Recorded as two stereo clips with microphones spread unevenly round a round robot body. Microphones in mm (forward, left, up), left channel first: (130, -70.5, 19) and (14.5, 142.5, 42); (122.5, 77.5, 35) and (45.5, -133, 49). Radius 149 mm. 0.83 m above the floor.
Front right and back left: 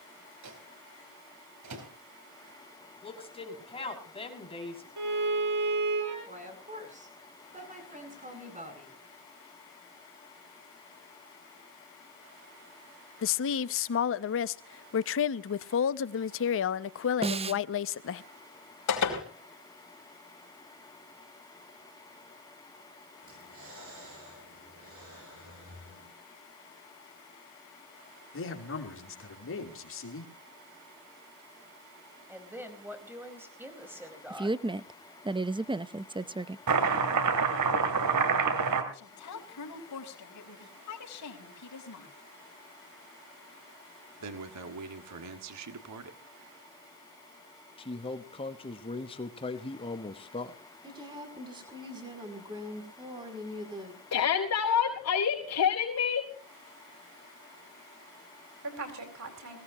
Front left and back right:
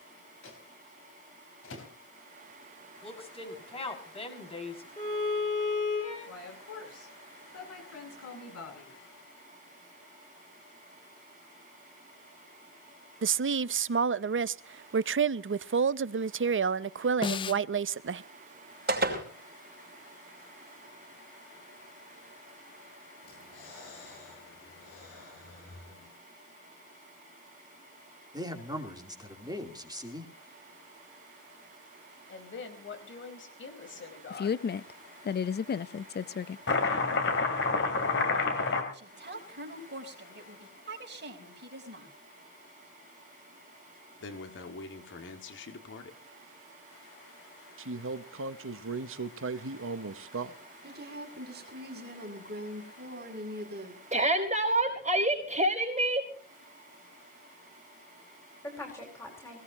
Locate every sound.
0.4 s a microwave: 115° left, 3.5 m
3.0 s a woman speaking: 5° left, 6 m
5.0 s a violin: 140° left, 6.5 m
6.3 s a woman speaking: 60° left, 8.5 m
13.2 s a woman speaking: 80° right, 0.6 m
17.2 s a snare drum: 75° left, 0.5 m
18.9 s a door slam: 65° right, 4.5 m
23.2 s breathing: 95° left, 9.5 m
28.3 s a man speaking: 35° right, 3 m
32.3 s a woman speaking: 35° left, 4.5 m
34.3 s a woman speaking: 45° left, 0.8 m
36.7 s chopping: 125° left, 2 m
38.9 s a woman speaking: 70° right, 4 m
44.2 s a man speaking: 115° left, 1.7 m
47.8 s a man speaking: 125° right, 0.9 m
50.8 s a woman speaking: 165° right, 2.5 m
54.1 s a shout: 50° right, 4 m
58.6 s a woman speaking: 150° left, 4.5 m